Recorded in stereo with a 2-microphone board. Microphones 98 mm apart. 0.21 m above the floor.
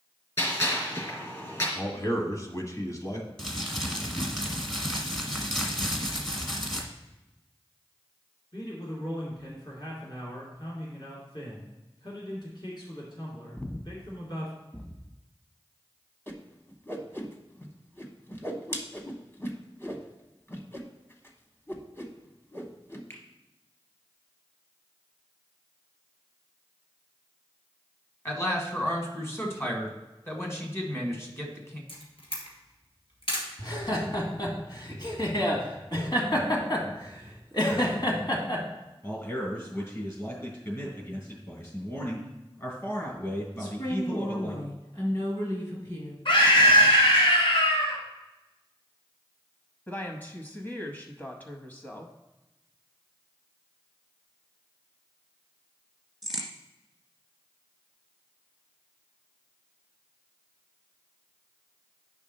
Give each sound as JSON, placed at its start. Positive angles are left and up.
{"t": 0.4, "sound": "a gunshot", "side_deg": 30, "distance_m": 3.5}
{"t": 1.8, "sound": "a man speaking", "side_deg": 35, "distance_m": 1.4}
{"t": 3.4, "sound": "crumpling", "side_deg": 5, "distance_m": 1.3}
{"t": 8.5, "sound": "a man speaking", "side_deg": 45, "distance_m": 2.5}
{"t": 13.6, "sound": "breathing", "side_deg": 10, "distance_m": 0.5}
{"t": 16.3, "sound": "a whoosh", "side_deg": 25, "distance_m": 1.0}
{"t": 23.1, "sound": "a finger snap", "side_deg": 30, "distance_m": 2.5}
{"t": 28.2, "sound": "a man speaking", "side_deg": 25, "distance_m": 1.7}
{"t": 31.9, "sound": "a camera shutter", "side_deg": 65, "distance_m": 2.5}
{"t": 33.6, "sound": "laughter", "side_deg": 45, "distance_m": 2.0}
{"t": 39.0, "sound": "a man speaking", "side_deg": 30, "distance_m": 3.0}
{"t": 43.5, "sound": "a woman speaking", "side_deg": 45, "distance_m": 4.0}
{"t": 46.2, "sound": "a scream", "side_deg": 60, "distance_m": 1.8}
{"t": 49.9, "sound": "a woman speaking", "side_deg": 15, "distance_m": 1.0}
{"t": 56.2, "sound": "a crack", "side_deg": 5, "distance_m": 1.4}